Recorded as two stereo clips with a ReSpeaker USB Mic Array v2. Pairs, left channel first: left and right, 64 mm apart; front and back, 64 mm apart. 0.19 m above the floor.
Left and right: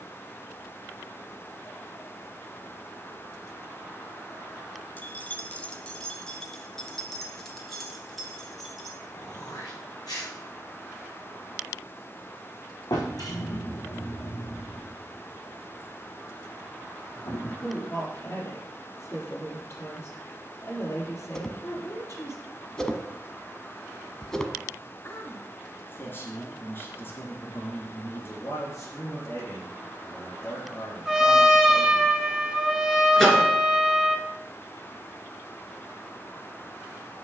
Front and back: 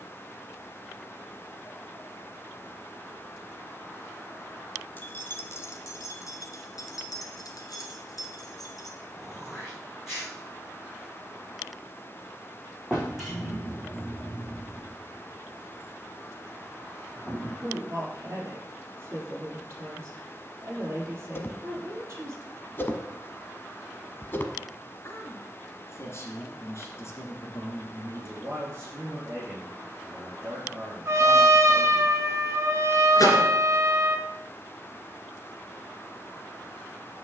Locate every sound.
5.0 s keys jangling: 45° left, 1.1 m; by 9.0 s straight ahead, 3 m
9.1 s throat clearing: 95° left, 4 m
12.9 s a drawer: 100° left, 5 m
17.6 s a woman speaking: 130° left, 4.5 m
21.4 s a whoosh: 15° left, 1.0 m
25.0 s a man speaking: 40° left, 3 m
28.1 s a man speaking: 130° left, 4 m
31.1 s a trumpet: 170° right, 1.4 m
33.2 s a microwave: 5° left, 2.5 m